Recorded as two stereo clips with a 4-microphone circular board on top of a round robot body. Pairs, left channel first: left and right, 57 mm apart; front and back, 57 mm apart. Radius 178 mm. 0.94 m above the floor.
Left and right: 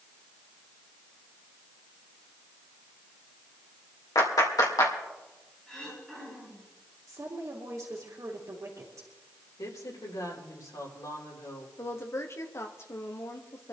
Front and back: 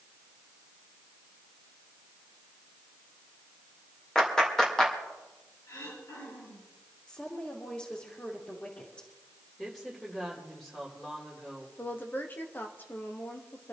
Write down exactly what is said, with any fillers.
Suddenly a voice was heard at the wicket. Dipsit forgotten himself long ago. I will divert your thoughts from a mournful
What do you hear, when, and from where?
4.2 s a clap: 80° left, 3 m
5.7 s throat clearing: 5° left, 8.5 m
7.1 s a woman speaking: 70° right, 2.5 m
9.6 s a woman speaking: 80° left, 4.5 m
11.8 s a woman speaking: 55° left, 1.7 m